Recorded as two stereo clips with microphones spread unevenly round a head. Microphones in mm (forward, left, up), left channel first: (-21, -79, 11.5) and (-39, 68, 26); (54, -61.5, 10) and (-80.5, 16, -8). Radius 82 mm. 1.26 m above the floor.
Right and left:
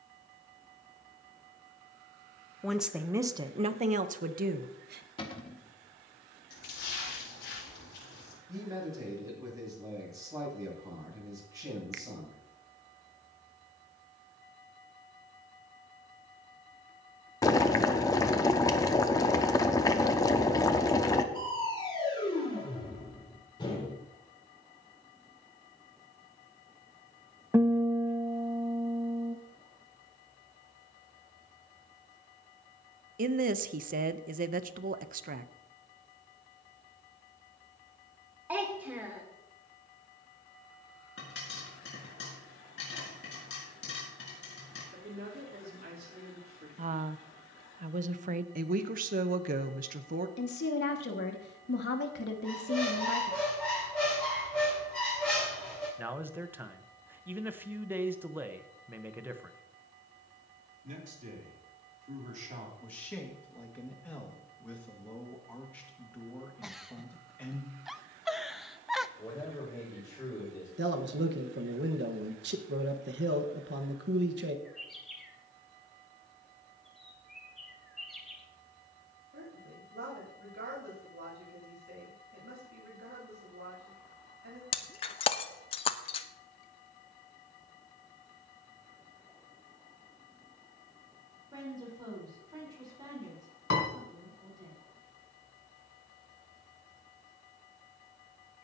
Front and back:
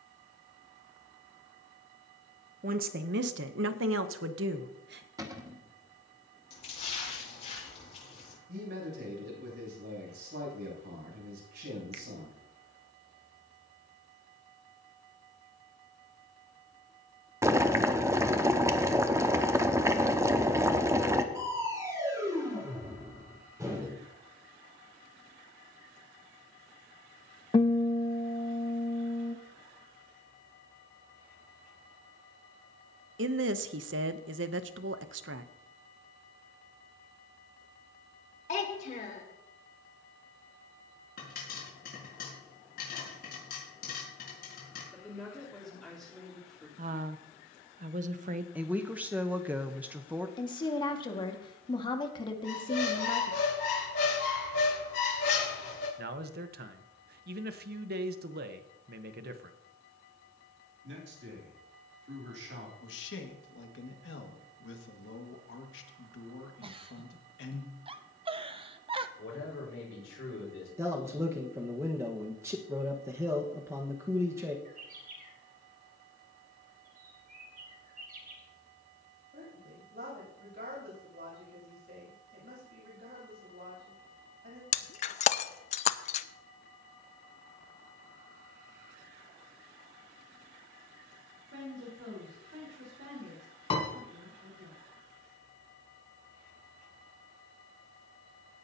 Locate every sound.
2.6 s a woman speaking: 170° right, 0.8 m; by 5.1 s 115° left, 1.2 m
5.2 s a cupboard door: 140° right, 1.7 m
6.5 s a splash: 80° right, 8 m
8.5 s a man speaking: 165° left, 7.5 m
11.9 s a finger snap: 100° left, 0.6 m
17.4 s boiling: 140° right, 0.8 m
21.3 s crushing: 140° right, 4.5 m
27.5 s a guitar: 25° left, 0.6 m
33.2 s a woman speaking: 125° left, 0.7 m
38.5 s a child speaking: 20° left, 1.8 m
41.2 s a pop: 55° right, 5 m
44.9 s a woman speaking: 60° left, 3.5 m
46.8 s a woman speaking: 130° left, 0.6 m
48.5 s a woman speaking: 75° left, 0.8 m
50.4 s a woman speaking: 90° right, 1.7 m
52.4 s a squeak: straight ahead, 4 m
56.0 s a man speaking: 175° left, 0.9 m
60.8 s a man speaking: 135° left, 2.5 m
62.8 s a man speaking: straight ahead, 1.8 m
66.6 s a giggle: 170° right, 0.6 m
69.2 s a man speaking: 10° right, 5.5 m
70.8 s a man speaking: 75° left, 1.2 m
74.7 s a bird: 170° right, 3 m
79.3 s a woman speaking: 110° left, 7.5 m
84.7 s breaking glass: 30° right, 0.5 m
91.5 s a woman speaking: 160° left, 4 m
93.7 s a piano: 80° right, 3 m